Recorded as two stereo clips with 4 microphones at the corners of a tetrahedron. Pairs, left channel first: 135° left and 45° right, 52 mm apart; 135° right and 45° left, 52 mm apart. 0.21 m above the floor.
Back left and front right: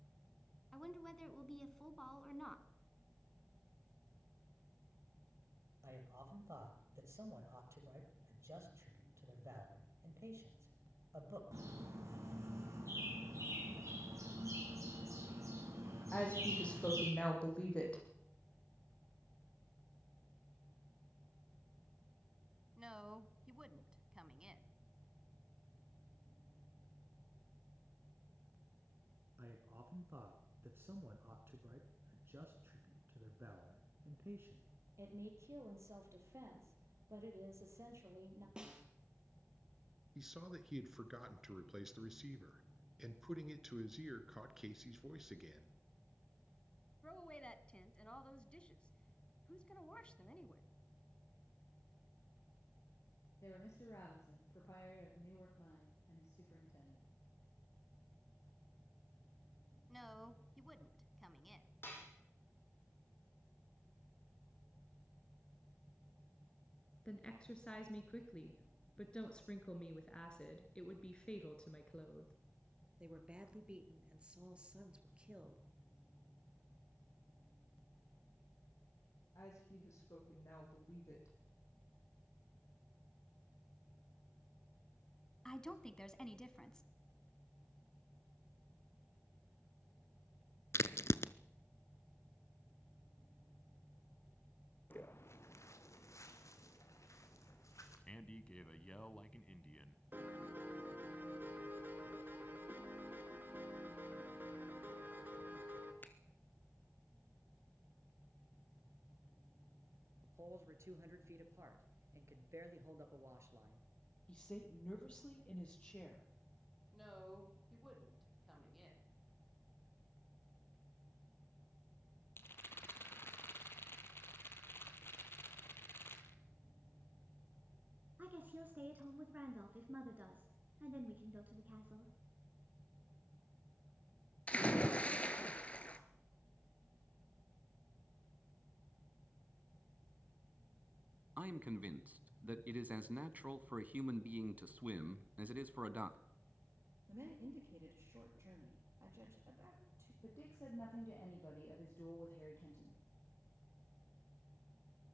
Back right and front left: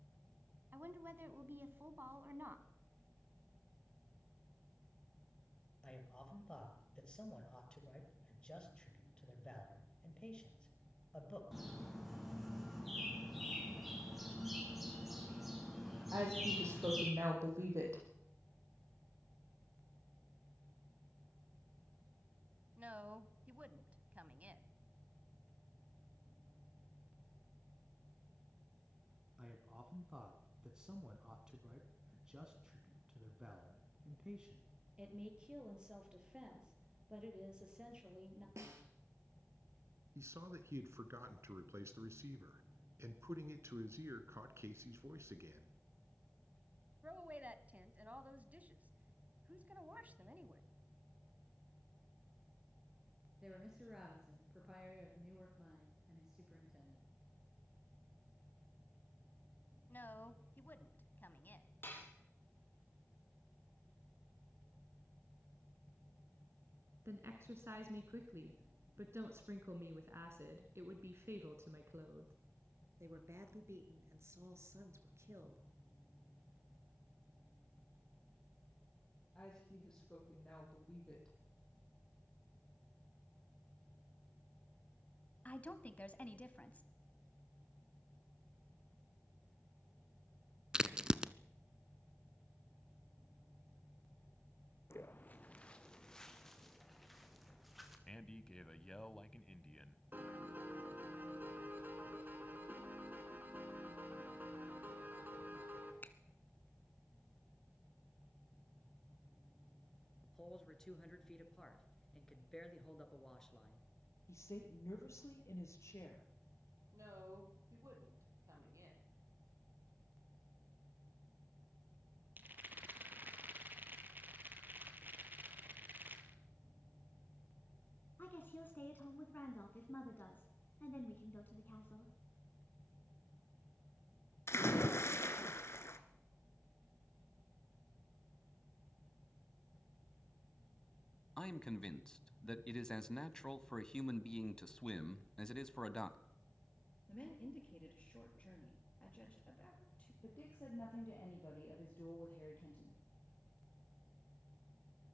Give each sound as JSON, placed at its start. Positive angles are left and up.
{"t": 0.7, "sound": "a woman speaking", "azimuth_deg": 60, "distance_m": 1.9}
{"t": 5.8, "sound": "a man speaking", "azimuth_deg": -60, "distance_m": 6.5}
{"t": 11.5, "sound": "a bird", "azimuth_deg": -40, "distance_m": 6.5}
{"t": 16.1, "sound": "a woman speaking", "azimuth_deg": 75, "distance_m": 8.0}
{"t": 22.8, "sound": "a woman speaking", "azimuth_deg": 20, "distance_m": 1.2}
{"t": 29.4, "sound": "a man speaking", "azimuth_deg": -25, "distance_m": 2.0}
{"t": 35.0, "sound": "a woman speaking", "azimuth_deg": -25, "distance_m": 6.5}
{"t": 38.6, "sound": "a snare drum", "azimuth_deg": 30, "distance_m": 4.0}
{"t": 40.1, "sound": "a man speaking", "azimuth_deg": 40, "distance_m": 2.5}
{"t": 47.0, "sound": "a woman speaking", "azimuth_deg": 85, "distance_m": 1.7}
{"t": 53.4, "sound": "a woman speaking", "azimuth_deg": 125, "distance_m": 4.5}
{"t": 59.9, "sound": "a woman speaking", "azimuth_deg": -135, "distance_m": 1.5}
{"t": 61.8, "sound": "dishes clattering", "azimuth_deg": 180, "distance_m": 4.5}
{"t": 67.0, "sound": "a woman speaking", "azimuth_deg": 70, "distance_m": 2.5}
{"t": 73.0, "sound": "a woman speaking", "azimuth_deg": 25, "distance_m": 3.5}
{"t": 79.3, "sound": "a woman speaking", "azimuth_deg": 150, "distance_m": 6.5}
{"t": 85.5, "sound": "a woman speaking", "azimuth_deg": -155, "distance_m": 1.5}
{"t": 90.7, "sound": "a crack", "azimuth_deg": 120, "distance_m": 0.7}
{"t": 94.9, "sound": "footsteps", "azimuth_deg": -170, "distance_m": 1.1}
{"t": 98.1, "sound": "a man speaking", "azimuth_deg": 170, "distance_m": 1.2}
{"t": 100.1, "sound": "a piano", "azimuth_deg": 0, "distance_m": 3.0}
{"t": 106.0, "sound": "a finger snap", "azimuth_deg": 180, "distance_m": 1.5}
{"t": 110.2, "sound": "a man speaking", "azimuth_deg": -55, "distance_m": 3.5}
{"t": 114.3, "sound": "a woman speaking", "azimuth_deg": -155, "distance_m": 5.5}
{"t": 116.9, "sound": "a woman speaking", "azimuth_deg": 45, "distance_m": 8.0}
{"t": 122.4, "sound": "a rattle", "azimuth_deg": 100, "distance_m": 1.6}
{"t": 128.2, "sound": "a woman speaking", "azimuth_deg": -90, "distance_m": 2.5}
{"t": 134.5, "sound": "a splash", "azimuth_deg": -160, "distance_m": 1.6}
{"t": 141.4, "sound": "a man speaking", "azimuth_deg": -65, "distance_m": 1.2}
{"t": 147.1, "sound": "a woman speaking", "azimuth_deg": -60, "distance_m": 6.0}
{"t": 150.2, "sound": "a woman speaking", "azimuth_deg": 175, "distance_m": 5.5}